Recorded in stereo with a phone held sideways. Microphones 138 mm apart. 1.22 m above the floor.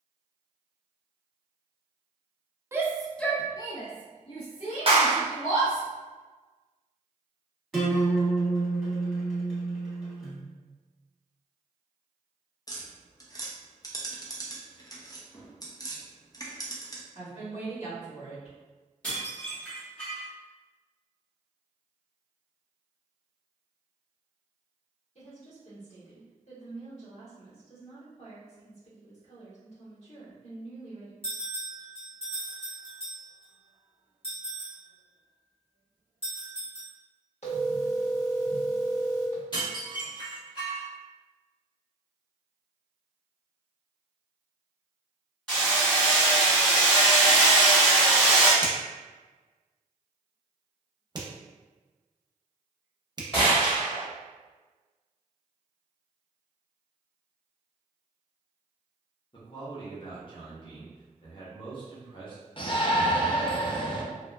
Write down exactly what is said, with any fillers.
Mister Penis, you seem to be lost. I've been waiting up for it. It has just been stated that the male gelasimus does not acquire its conspicuous colors until mature and nearly ready. The quality about John Dean that had most impressed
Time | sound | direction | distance
2.7 | a shout | 20° right (ahead or behind) | 0.5 m
4.9 | a clap | 40° right (ahead or behind) | 1.0 m
7.7 | a guitar | 5° left (ahead or behind) | 0.8 m
12.7 | tapping | 25° left (ahead or behind) | 0.5 m
17.1 | a woman speaking | 45° left (ahead or behind) | 1.8 m
19.0 | dishes clattering | 5° left (ahead or behind) | 1.5 m
25.1 | a woman speaking | 50° left (ahead or behind) | 1.2 m
31.2 | a bell | 40° left (ahead or behind) | 1.5 m
37.4 | a phone ringing | 50° left (ahead or behind) | 1.3 m
39.5 | dishes clattering | 35° left (ahead or behind) | 1.6 m
45.5 | hammering | 5° left (ahead or behind) | 2.0 m
48.6 | a finger snap | 30° right (ahead or behind) | 0.6 m
53.3 | a gunshot | 40° left (ahead or behind) | 1.0 m
59.3 | a man speaking | 35° left (ahead or behind) | 0.8 m
62.6 | a shout | 40° left (ahead or behind) | 0.5 m